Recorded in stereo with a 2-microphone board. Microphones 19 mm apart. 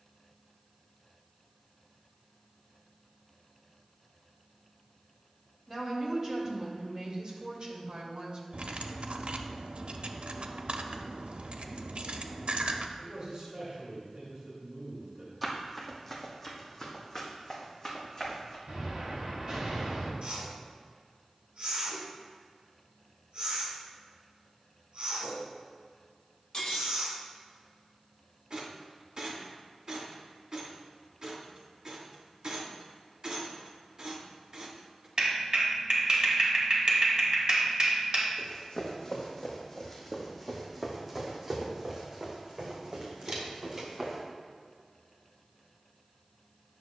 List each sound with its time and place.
5.7 s a woman speaking: 10° right (ahead or behind), 2.5 m; by 8.4 s 50° right (ahead or behind), 2 m
8.5 s cutlery clinking: 80° right, 0.5 m
13.0 s a man speaking: 40° right (ahead or behind), 1.8 m
15.4 s running footsteps: centre (ahead or behind), 1.7 m; by 18.6 s 40° left (ahead or behind), 2.5 m
18.7 s an explosion: 35° right (ahead or behind), 2.5 m
20.2 s a whoosh: 55° right (ahead or behind), 1.6 m
26.5 s cutlery clinking: 40° left (ahead or behind), 1.9 m
28.5 s a rattle: 40° right (ahead or behind), 1.5 m
35.2 s a clap: 40° right (ahead or behind), 1.5 m
38.4 s running footsteps: 45° left (ahead or behind), 2.5 m; by 44.2 s 45° right (ahead or behind), 3.5 m
43.2 s a camera shutter: 25° right (ahead or behind), 1.5 m